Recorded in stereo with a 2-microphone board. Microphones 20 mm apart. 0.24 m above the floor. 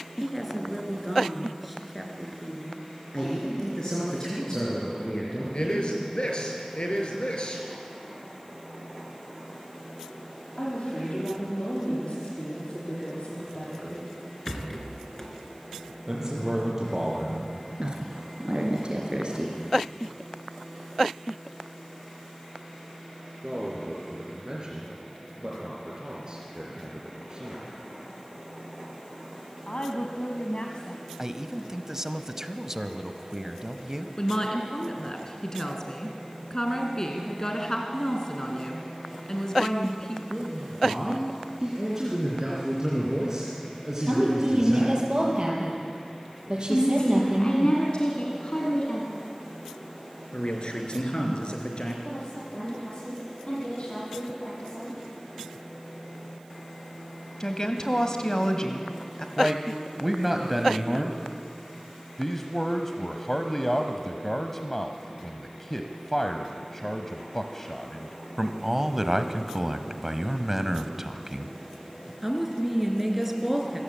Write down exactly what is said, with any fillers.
He hasn't really gone. She kept repeating. I even think that some of the tapes are a little weird, don't you? It is this. It is this. I'm afraid you won't know me, Missus Stevens, if you're very sympathetically. Vincent Roy to follow. Nothing. Martin at tail through his teeth. Go for the convention, but not for Thomas. I will pull your knapsack. I even think that some of the turtles are a little queer, don't you? When my informant left, he tells me, Comrade B had got a half Nelson on you, and was going to peep you. Why? He answered in a doubtful tone of voice, as he raised his hand. Make us both happy. But she said nothing. I never take it hardly ever. Ariel shrieks and hums as if a giant... Giganto-osteology. Like, we've not done any harm. These words were hardly out of the guard's mouth when the kid fired a charge of buckshot in. From all that I can collect by your manner of talking, come with me and make us both happy.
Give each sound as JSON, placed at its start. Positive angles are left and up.
{"t": 0.2, "sound": "a woman speaking", "side_deg": 5, "distance_m": 3.5}
{"t": 3.1, "sound": "a man speaking", "side_deg": 25, "distance_m": 4.5}
{"t": 5.5, "sound": "a man speaking", "side_deg": 50, "distance_m": 4.5}
{"t": 10.6, "sound": "a woman speaking", "side_deg": 70, "distance_m": 8.5}
{"t": 14.5, "sound": "a rattle", "side_deg": 15, "distance_m": 3.0}
{"t": 16.1, "sound": "a man speaking", "side_deg": -20, "distance_m": 7.0}
{"t": 17.8, "sound": "a woman speaking", "side_deg": -45, "distance_m": 3.5}
{"t": 23.4, "sound": "a man speaking", "side_deg": -40, "distance_m": 4.0}
{"t": 29.7, "sound": "a woman speaking", "side_deg": 50, "distance_m": 1.5}
{"t": 31.2, "sound": "a man speaking", "side_deg": -25, "distance_m": 1.0}
{"t": 34.2, "sound": "a woman speaking", "side_deg": 30, "distance_m": 2.5}
{"t": 40.3, "sound": "a man speaking", "side_deg": -25, "distance_m": 3.5}
{"t": 44.1, "sound": "a woman speaking", "side_deg": -40, "distance_m": 6.0}
{"t": 46.7, "sound": "a woman speaking", "side_deg": 45, "distance_m": 2.5}
{"t": 50.3, "sound": "a man speaking", "side_deg": 50, "distance_m": 3.5}
{"t": 52.0, "sound": "a woman speaking", "side_deg": 55, "distance_m": 8.0}
{"t": 57.4, "sound": "a woman speaking", "side_deg": 30, "distance_m": 1.5}
{"t": 59.4, "sound": "a man speaking", "side_deg": -10, "distance_m": 1.5}
{"t": 62.2, "sound": "a man speaking", "side_deg": 15, "distance_m": 1.2}
{"t": 68.4, "sound": "a man speaking", "side_deg": -20, "distance_m": 1.3}
{"t": 72.2, "sound": "a woman speaking", "side_deg": -5, "distance_m": 3.0}